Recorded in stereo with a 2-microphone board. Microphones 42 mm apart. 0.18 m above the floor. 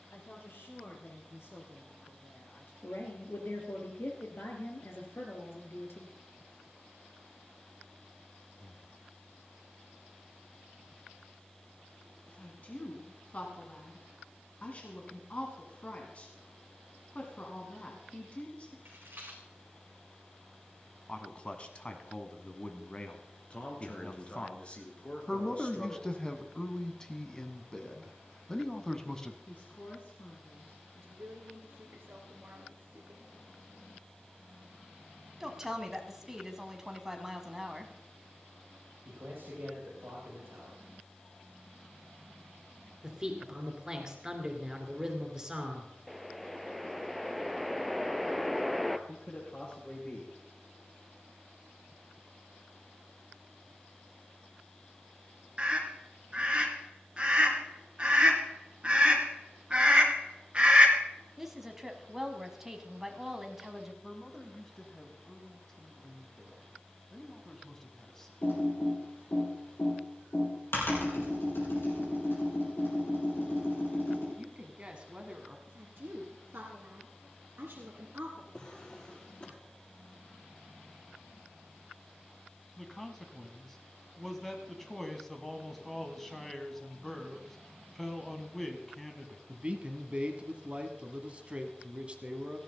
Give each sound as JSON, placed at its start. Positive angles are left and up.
{"t": 0.1, "sound": "a woman speaking", "side_deg": 70, "distance_m": 4.0}
{"t": 2.8, "sound": "a woman speaking", "side_deg": 65, "distance_m": 3.0}
{"t": 8.6, "sound": "breathing", "side_deg": -5, "distance_m": 2.5}
{"t": 12.3, "sound": "a woman speaking", "side_deg": 35, "distance_m": 2.0}
{"t": 18.9, "sound": "a rattle", "side_deg": -50, "distance_m": 3.0}
{"t": 21.1, "sound": "a man speaking", "side_deg": 30, "distance_m": 1.4}
{"t": 23.5, "sound": "a man speaking", "side_deg": 30, "distance_m": 2.5}
{"t": 25.3, "sound": "a man speaking", "side_deg": 15, "distance_m": 1.1}
{"t": 29.5, "sound": "a woman speaking", "side_deg": 45, "distance_m": 1.8}
{"t": 30.9, "sound": "a woman speaking", "side_deg": -50, "distance_m": 3.0}
{"t": 35.4, "sound": "a woman speaking", "side_deg": -10, "distance_m": 1.4}
{"t": 39.0, "sound": "a man speaking", "side_deg": -60, "distance_m": 5.5}
{"t": 43.0, "sound": "a man speaking", "side_deg": -15, "distance_m": 2.5}
{"t": 46.1, "sound": "a whoosh", "side_deg": 0, "distance_m": 0.7}
{"t": 49.1, "sound": "a man speaking", "side_deg": 35, "distance_m": 5.0}
{"t": 55.6, "sound": "a scream", "side_deg": -25, "distance_m": 3.0}
{"t": 61.4, "sound": "a woman speaking", "side_deg": -5, "distance_m": 1.1}
{"t": 64.0, "sound": "a man speaking", "side_deg": 10, "distance_m": 1.7}
{"t": 68.4, "sound": "typing on a keyboard", "side_deg": 65, "distance_m": 6.0}
{"t": 74.4, "sound": "a woman speaking", "side_deg": -25, "distance_m": 1.6}
{"t": 75.7, "sound": "a woman speaking", "side_deg": -55, "distance_m": 2.0}
{"t": 78.5, "sound": "a drawer", "side_deg": 30, "distance_m": 6.0}
{"t": 82.8, "sound": "a man speaking", "side_deg": 5, "distance_m": 1.5}
{"t": 89.5, "sound": "a man speaking", "side_deg": -30, "distance_m": 1.4}